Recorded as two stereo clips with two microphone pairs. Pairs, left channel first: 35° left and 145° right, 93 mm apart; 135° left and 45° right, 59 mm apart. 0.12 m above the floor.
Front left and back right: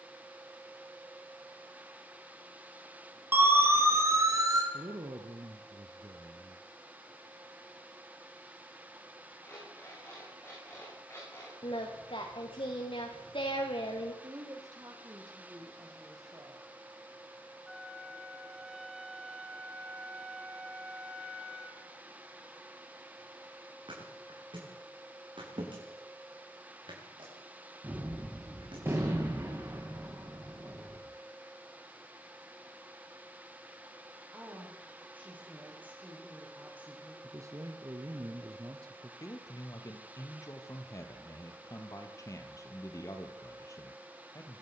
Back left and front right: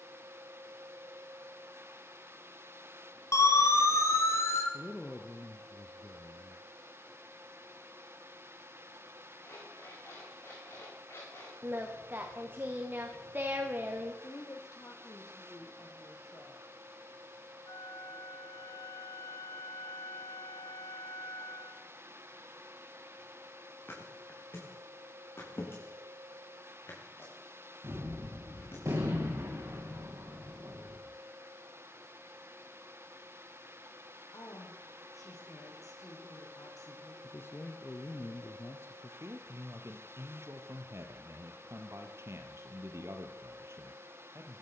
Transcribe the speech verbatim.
Look at the Tina, they're really Who is talking to you of yourself? Oh, she said, speaking absently. This wife or union does not feel to me like an angel from heaven, and it come by chance into the other person. I don't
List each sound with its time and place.
3.3 s a siren: 150° left, 3.5 m; by 4.6 s 170° left, 3.5 m
4.7 s a woman speaking: 145° right, 1.9 m
9.4 s an alarm clock: 95° left, 7.5 m
11.6 s singing: 15° left, 4 m
14.2 s a woman speaking: 165° left, 4 m
17.7 s a flute: 130° left, 2.5 m
23.9 s a thud: 175° right, 9 m
27.8 s a gunshot: 80° right, 7 m
34.3 s a woman speaking: 145° left, 8.5 m
37.2 s a man speaking: 175° left, 2 m
39.2 s a man speaking: 15° right, 3 m